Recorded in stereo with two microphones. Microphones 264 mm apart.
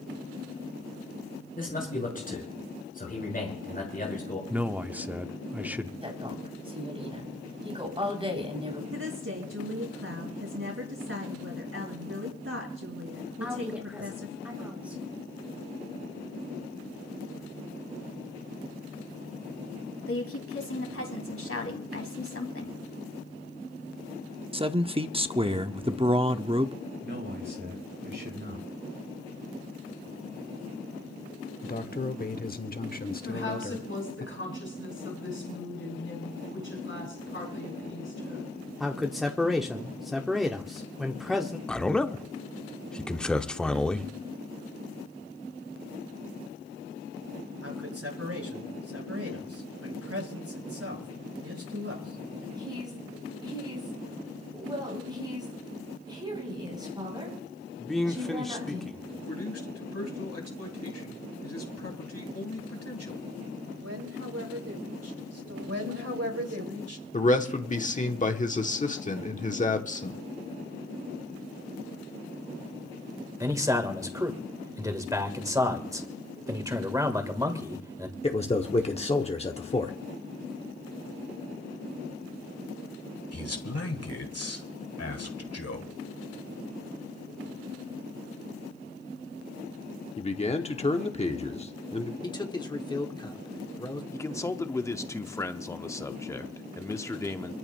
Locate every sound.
1.6 s a man speaking: 30° left (ahead or behind), 6.5 m
4.5 s a man speaking: 5° right (ahead or behind), 0.7 m
6.0 s a woman speaking: 20° right (ahead or behind), 3.5 m
8.9 s a woman speaking: 75° right (ahead or behind), 4.5 m
13.4 s a woman speaking: 5° right (ahead or behind), 4.5 m
20.1 s a woman speaking: 55° left (ahead or behind), 3 m
24.5 s a man speaking: 20° right (ahead or behind), 0.7 m
27.0 s a man speaking: 45° right (ahead or behind), 3 m
31.6 s a man speaking: 35° left (ahead or behind), 1.1 m
33.2 s a woman speaking: 50° left (ahead or behind), 6 m
38.8 s a man speaking: centre (ahead or behind), 0.9 m
41.7 s a man speaking: 5° left (ahead or behind), 0.9 m
47.6 s a man speaking: 65° right (ahead or behind), 8.5 m
52.5 s a woman speaking: 15° right (ahead or behind), 8.5 m
57.8 s a man speaking: centre (ahead or behind), 1.2 m
59.3 s a man speaking: 65° left (ahead or behind), 3 m
63.8 s a woman speaking: 65° right (ahead or behind), 2.5 m
65.7 s a woman speaking: 65° right (ahead or behind), 2.5 m
67.1 s a man speaking: 30° left (ahead or behind), 1.2 m
73.4 s a man speaking: 10° right (ahead or behind), 1.8 m
78.2 s a man speaking: 25° left (ahead or behind), 1.0 m
83.3 s a man speaking: 65° left (ahead or behind), 1.8 m
90.2 s a man speaking: 25° left (ahead or behind), 1.0 m
92.2 s a man speaking: 15° left (ahead or behind), 1.1 m
94.1 s a man speaking: 10° left (ahead or behind), 0.7 m